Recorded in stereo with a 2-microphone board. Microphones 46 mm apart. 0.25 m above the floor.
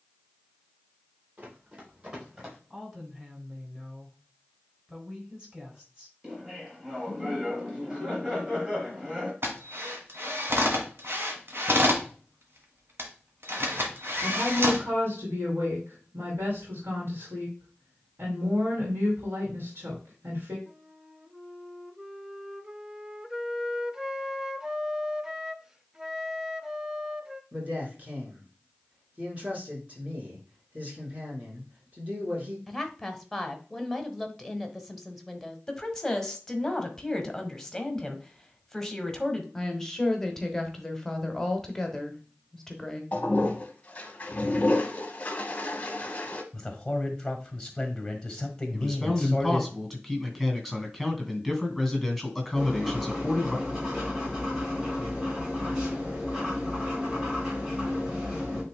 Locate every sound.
1.4 s running footsteps: 35° right (ahead or behind), 4 m; by 2.6 s 15° right (ahead or behind), 4 m
2.7 s a woman speaking: 20° right (ahead or behind), 4 m
6.2 s laughter: 20° right (ahead or behind), 5 m
9.4 s a drill: 60° right (ahead or behind), 1.8 m
14.2 s a woman speaking: 55° right (ahead or behind), 3 m
20.7 s a flute: 15° right (ahead or behind), 0.6 m
27.5 s a man speaking: 35° right (ahead or behind), 3.5 m
32.7 s a woman speaking: centre (ahead or behind), 1.4 m
35.7 s a woman speaking: 10° left (ahead or behind), 1.4 m
39.5 s a woman speaking: 10° left (ahead or behind), 1.2 m
43.1 s a toilet flushing: 30° left (ahead or behind), 1.2 m
46.5 s a man speaking: 10° left (ahead or behind), 1.7 m
48.7 s a man speaking: centre (ahead or behind), 2.5 m
52.6 s writing: 15° right (ahead or behind), 3 m